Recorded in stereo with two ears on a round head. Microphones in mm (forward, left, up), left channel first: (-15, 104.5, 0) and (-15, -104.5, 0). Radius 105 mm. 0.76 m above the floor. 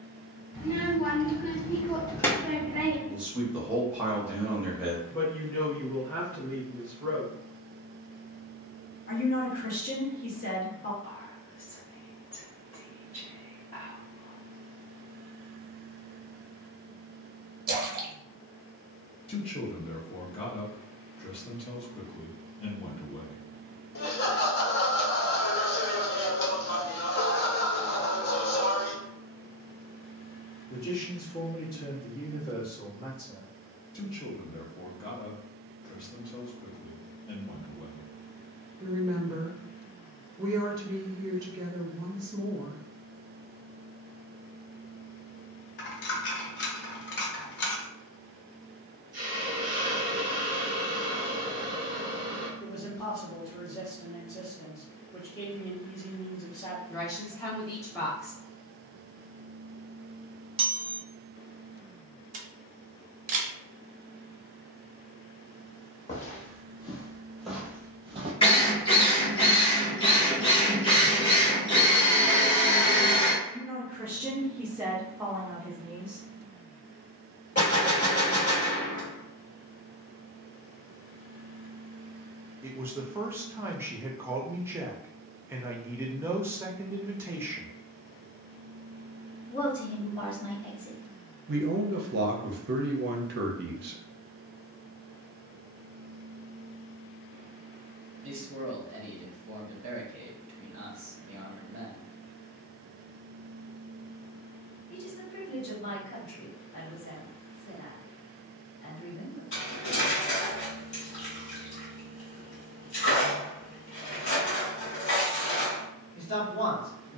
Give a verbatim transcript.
We'll sweep the whole pile down on their head. But you know you will have to leave this road. Are you not a Christian? He said. I'll... Two children, therefore, got up, dressed themselves quickly, and went away. Logicians formerly termed the universal matter. Two children, therefore, got up, dressed themselves quickly, and went away. Remember, we are to be here together once more. It was impossible to resist an existence which gave me an easy means of satisfaction. Rations come with each box. Christian, he said, falling on his knees. It was the first time she had called me Jack, and I needed no second invitation. Woe to him who bars my exit. We owned a flock of thirty-one turkeys. They swirled, eddied, and formed a barricade between us and the armored men. It is the privilege of my country, mademoiselle, said I. And remember. You stopped once.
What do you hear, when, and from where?
0.5 s a child speaking: 40° left (ahead or behind), 1.2 m; by 3.0 s 15° right (ahead or behind), 0.8 m
3.1 s a man speaking: 5° right (ahead or behind), 1.0 m
5.1 s a woman speaking: 10° left (ahead or behind), 0.9 m
9.1 s a woman speaking: 40° left (ahead or behind), 1.1 m
11.0 s whispering: 20° left (ahead or behind), 1.4 m
17.7 s a splash: 40° right (ahead or behind), 0.6 m
19.3 s a man speaking: 25° left (ahead or behind), 0.6 m
23.9 s laughter: 45° left (ahead or behind), 0.6 m
30.7 s a man speaking: 40° left (ahead or behind), 1.1 m
33.9 s a man speaking: 15° left (ahead or behind), 0.7 m
38.8 s a woman speaking: 15° right (ahead or behind), 0.6 m
45.8 s a dropped coin: 50° left (ahead or behind), 0.6 m
49.1 s a hiss: 20° right (ahead or behind), 1.0 m
52.6 s a man speaking: 15° left (ahead or behind), 1.0 m
56.9 s a woman speaking: 15° left (ahead or behind), 0.7 m
60.6 s a chime: 25° right (ahead or behind), 0.5 m
62.3 s a camera shutter: 35° right (ahead or behind), 0.5 m
66.1 s footsteps: 35° left (ahead or behind), 1.2 m; by 68.3 s 30° right (ahead or behind), 0.9 m
68.4 s a drill: 20° left (ahead or behind), 0.8 m
73.4 s a woman speaking: 10° right (ahead or behind), 0.5 m
77.5 s a gunshot: 30° left (ahead or behind), 1.6 m
82.6 s a man speaking: 10° right (ahead or behind), 0.5 m
89.5 s a woman speaking: 20° left (ahead or behind), 0.7 m
91.5 s a man speaking: 45° right (ahead or behind), 0.5 m
98.2 s a man speaking: 30° right (ahead or behind), 0.8 m
104.9 s a woman speaking: 45° left (ahead or behind), 1.5 m
109.5 s cutlery clinking: 55° left (ahead or behind), 1.4 m
116.1 s a man speaking: 35° left (ahead or behind), 1.4 m